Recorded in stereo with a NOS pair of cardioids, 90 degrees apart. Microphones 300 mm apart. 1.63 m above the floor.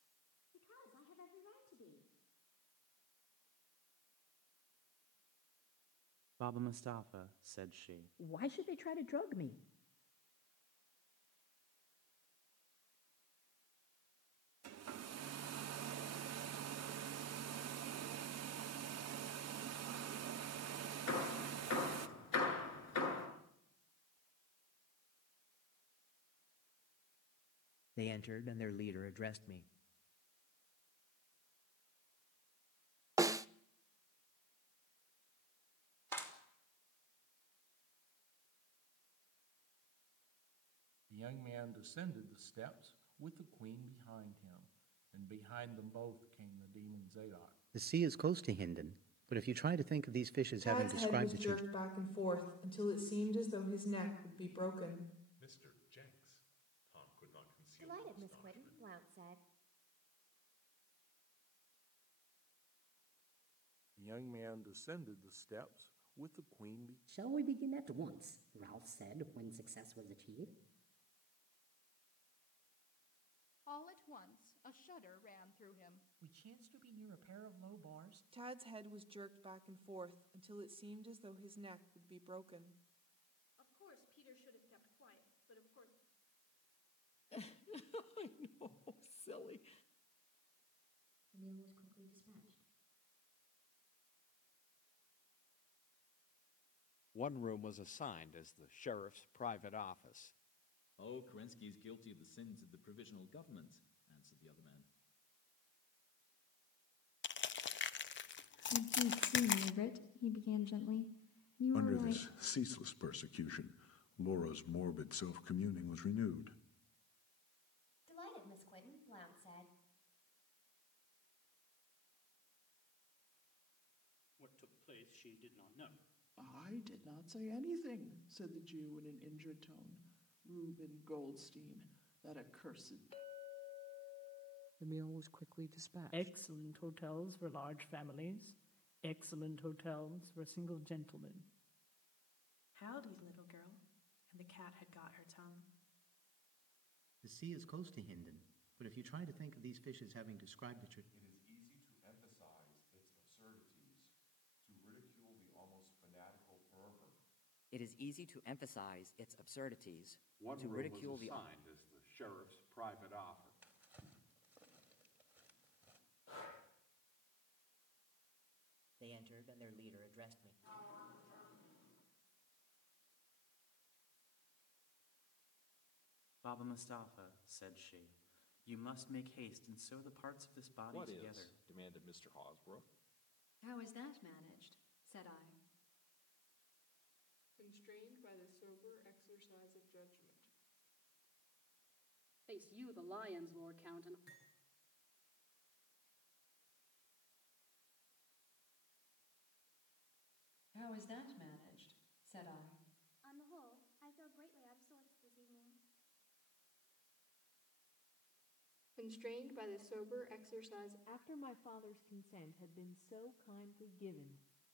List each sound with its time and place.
0.5 s a woman speaking: 50° left, 4.5 m
6.4 s a man speaking: 60° right, 0.6 m
8.2 s a man speaking: 35° left, 0.9 m
14.6 s a hair dryer: 55° right, 1.1 m
21.1 s hammering: 60° left, 7.5 m
28.0 s a man speaking: 35° left, 0.8 m
33.2 s a snare drum: 10° right, 0.6 m
36.1 s a clap: 10° left, 5 m
41.1 s a man speaking: 65° right, 1.4 m
47.7 s a man speaking: 30° right, 0.7 m
50.6 s a woman speaking: 15° left, 5.5 m
55.4 s a man speaking: 40° left, 6 m
57.8 s a woman speaking: 35° right, 2 m
64.0 s a man speaking: 10° right, 0.7 m
67.1 s a man speaking: 35° right, 1.5 m
73.7 s a woman speaking: 25° left, 1.7 m
76.2 s a man speaking: 50° right, 1.6 m
78.3 s a woman speaking: 15° right, 1.7 m
83.6 s a woman speaking: 50° left, 5 m
87.3 s a giggle: 20° left, 1.6 m
91.3 s a woman speaking: 5° right, 8.5 m
97.2 s a man speaking: 25° left, 0.6 m
101.0 s a man speaking: 40° left, 2 m
107.2 s crushing: 40° left, 1.0 m
108.7 s a woman speaking: 65° left, 2 m
111.7 s a man speaking: 50° left, 1.6 m
118.1 s a woman speaking: 20° left, 9 m
124.4 s a man speaking: 25° left, 4 m
126.4 s a woman speaking: straight ahead, 3.5 m
133.1 s a clink: 20° left, 4.5 m
134.8 s a woman speaking: 10° right, 0.9 m
136.1 s a woman speaking: 5° left, 1.6 m
142.8 s a woman speaking: 70° left, 3.5 m
147.2 s a man speaking: 40° right, 1.9 m
151.1 s a man speaking: 15° left, 10 m
157.7 s a man speaking: 30° left, 0.9 m
160.4 s a man speaking: 5° left, 5 m
163.6 s a drawer: 5° right, 4 m
166.3 s breathing: 45° left, 9.5 m
169.0 s a man speaking: 20° right, 3 m
170.6 s a sliding door: 40° left, 4.5 m
176.4 s a man speaking: 65° left, 2.5 m
180.9 s a man speaking: 15° left, 2.0 m
183.6 s a woman speaking: 55° left, 4 m
187.6 s a woman speaking: 35° left, 5.5 m
192.5 s a woman speaking: 5° right, 3.5 m
194.3 s cutlery clinking: 35° left, 9 m
200.7 s a woman speaking: 20° left, 10 m
203.2 s a woman speaking: 5° left, 5.5 m
209.0 s a woman speaking: straight ahead, 5.5 m
211.1 s a woman speaking: 25° left, 1.4 m